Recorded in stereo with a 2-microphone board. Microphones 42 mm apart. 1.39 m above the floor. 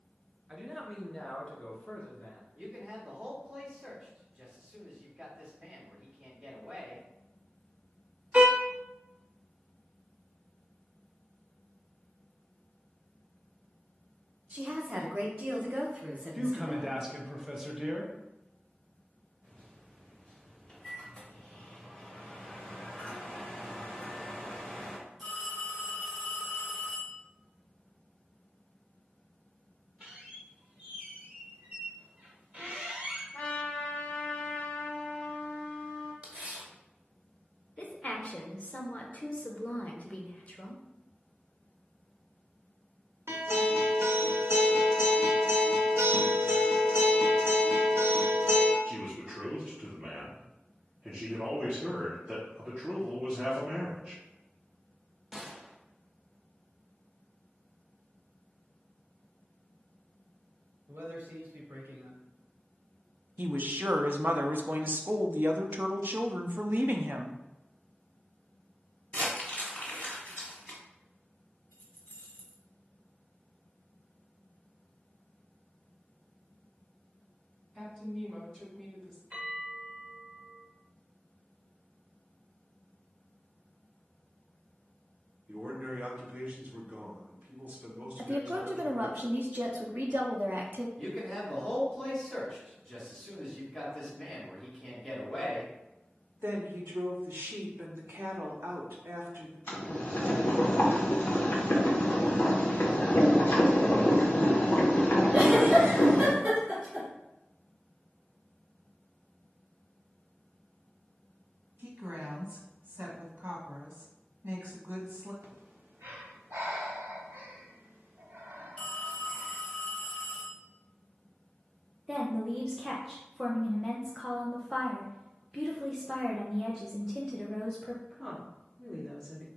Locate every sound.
0.5 s a man speaking: 10° right (ahead or behind), 1.0 m; by 2.5 s 40° left (ahead or behind), 1.4 m
2.5 s a man speaking: 20° right (ahead or behind), 2 m
8.3 s a violin: 30° right (ahead or behind), 0.8 m
14.5 s a woman speaking: 35° right (ahead or behind), 0.9 m
16.4 s a man speaking: 5° right (ahead or behind), 0.8 m
19.4 s a microwave: 20° left (ahead or behind), 2.0 m
25.2 s a phone ringing: centre (ahead or behind), 2 m
30.0 s a squeak: 30° right (ahead or behind), 1.4 m
33.3 s a trumpet: 35° left (ahead or behind), 1.2 m
36.2 s tearing paper: 35° right (ahead or behind), 1.3 m
37.8 s a woman speaking: 40° left (ahead or behind), 0.8 m
43.3 s a guitar: 75° right (ahead or behind), 0.8 m
48.9 s a man speaking: 25° right (ahead or behind), 1.1 m
55.3 s a gunshot: 15° right (ahead or behind), 0.7 m
60.9 s a man speaking: 50° right (ahead or behind), 1.0 m
63.4 s a woman speaking: 45° right (ahead or behind), 0.5 m
69.1 s crumpling: 35° left (ahead or behind), 1.5 m
71.7 s keys jangling: 55° left (ahead or behind), 1.0 m
77.8 s a woman speaking: centre (ahead or behind), 1.7 m
79.3 s a bell: 25° right (ahead or behind), 1.5 m
85.5 s a man speaking: 35° right (ahead or behind), 1.1 m
88.2 s a woman speaking: 45° right (ahead or behind), 0.7 m
91.0 s a man speaking: 5° left (ahead or behind), 1.8 m
96.4 s a woman speaking: 60° right (ahead or behind), 0.8 m
99.7 s boiling: 45° left (ahead or behind), 1.1 m
105.3 s a giggle: 30° right (ahead or behind), 1.8 m
111.8 s a woman speaking: 45° right (ahead or behind), 1.2 m
115.4 s breathing: 65° right (ahead or behind), 0.7 m
118.8 s a phone ringing: 25° left (ahead or behind), 1.3 m
122.1 s a woman speaking: centre (ahead or behind), 0.5 m
128.1 s a woman speaking: 5° right (ahead or behind), 2 m